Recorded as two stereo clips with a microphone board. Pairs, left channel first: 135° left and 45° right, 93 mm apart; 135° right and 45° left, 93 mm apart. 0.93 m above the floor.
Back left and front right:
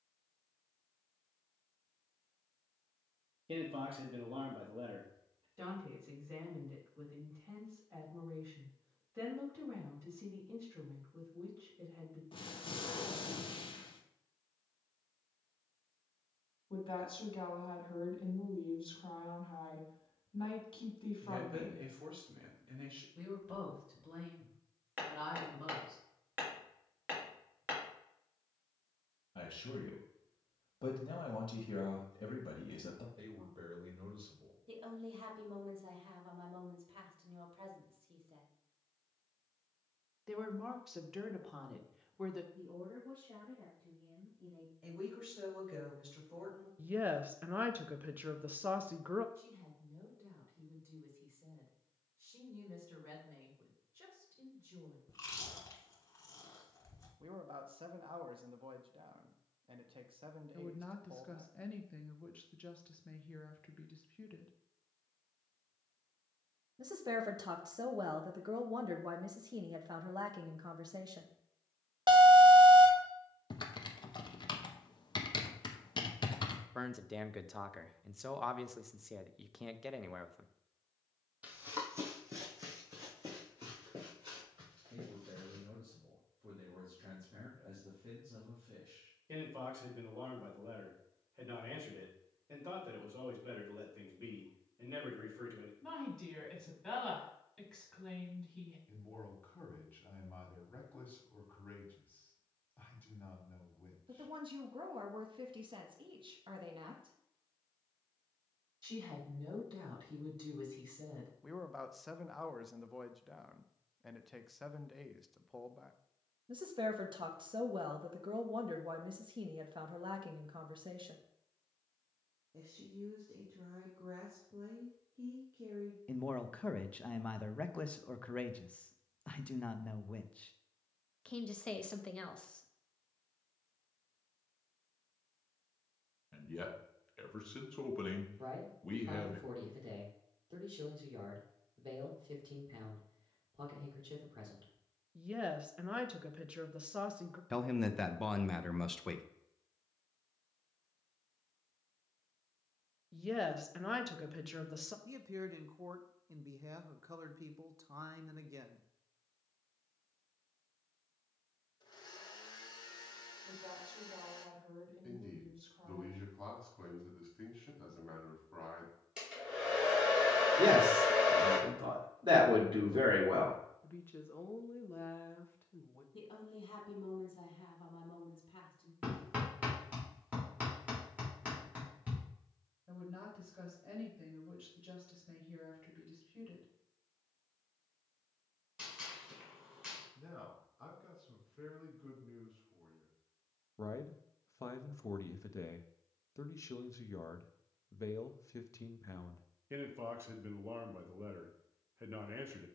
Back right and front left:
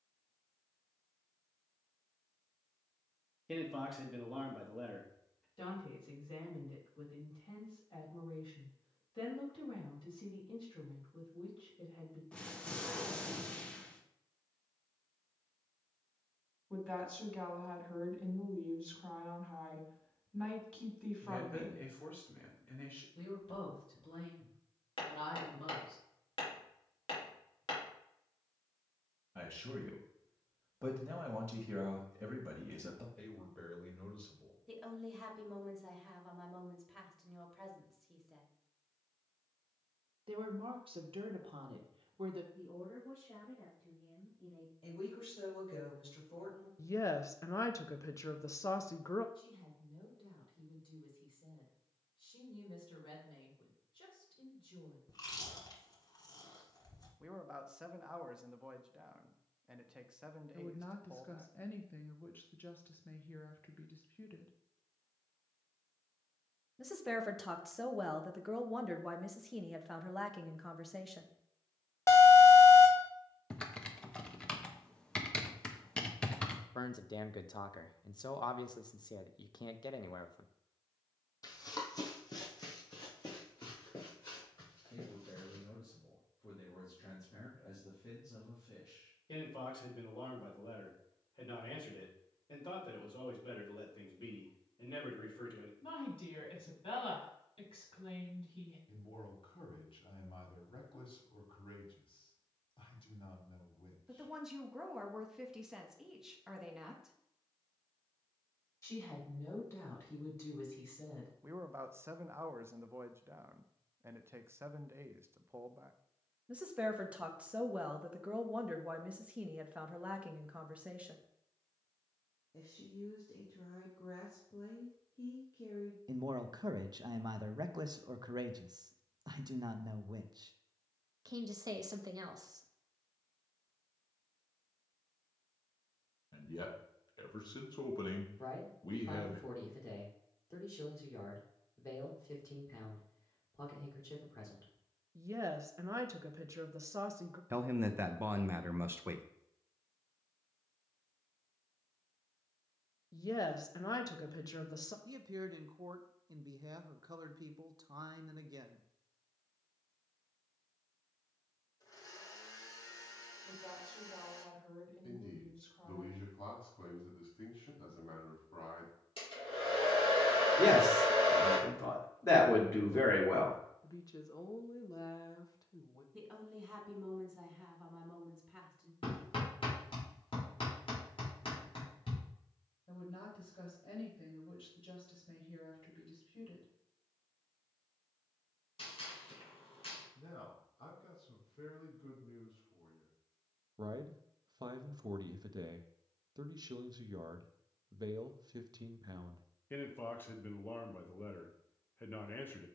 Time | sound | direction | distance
3.5 | a man speaking | 40° right | 1.1 m
5.6 | a woman speaking | 105° right | 4 m
12.3 | an explosion | 150° left | 0.9 m
16.7 | a woman speaking | 145° left | 1.8 m
21.2 | a man speaking | 65° right | 2 m
23.1 | a woman speaking | 115° right | 4 m
25.0 | hammering | 115° right | 3 m
29.4 | a man speaking | 115° left | 1.3 m
33.2 | a man speaking | 60° right | 2 m
34.7 | a woman speaking | 45° right | 1.7 m
40.3 | a woman speaking | 40° left | 1.1 m
42.5 | a woman speaking | 80° right | 4 m
44.8 | a woman speaking | 125° right | 3.5 m
46.8 | a woman speaking | 105° right | 0.5 m
49.4 | a woman speaking | 105° right | 3 m
55.1 | chewing | 170° right | 1.5 m
57.2 | a man speaking | 35° right | 0.8 m
60.5 | a woman speaking | 170° right | 0.8 m
66.8 | a woman speaking | 45° right | 0.9 m
72.1 | an alarm | 75° right | 0.9 m
73.5 | typing on a keyboard | 150° left | 0.8 m
76.8 | a man speaking | 130° right | 0.5 m
81.4 | running footsteps | 115° right | 1.2 m
84.9 | a man speaking | 95° right | 1.8 m
89.3 | a man speaking | 100° right | 3 m
95.8 | a woman speaking | 135° right | 3 m
98.9 | a man speaking | 155° right | 2.0 m
104.1 | a woman speaking | 40° right | 1.1 m
108.8 | a woman speaking | 80° right | 3 m
111.4 | a man speaking | 45° left | 0.5 m
116.5 | a woman speaking | 30° right | 1.0 m
122.5 | a woman speaking | 95° right | 1.2 m
126.1 | a man speaking | 65° left | 0.6 m
131.2 | a woman speaking | 60° left | 0.7 m
136.3 | a man speaking | 145° right | 1.3 m
138.4 | a man speaking | 80° right | 2.5 m
145.2 | a woman speaking | 25° left | 0.6 m
147.5 | a man speaking | 55° left | 0.5 m
153.1 | a woman speaking | 135° right | 0.8 m
155.1 | a man speaking | 5° left | 0.6 m
161.8 | a blender | 175° left | 1.3 m
163.4 | a woman speaking | 65° right | 2.5 m
165.0 | a man speaking | 140° right | 2.5 m
169.2 | a hair dryer | 125° right | 3 m
170.6 | a man speaking | 80° right | 2.5 m
173.8 | a woman speaking | 165° right | 0.9 m
176.1 | a woman speaking | 130° left | 1.8 m
179.0 | hammering | 115° right | 3 m
182.9 | a woman speaking | 115° right | 4 m
188.8 | a gunshot | 125° right | 3 m
190.2 | a man speaking | 130° right | 3.5 m
193.8 | a man speaking | 80° left | 0.5 m
199.7 | a man speaking | 85° right | 0.9 m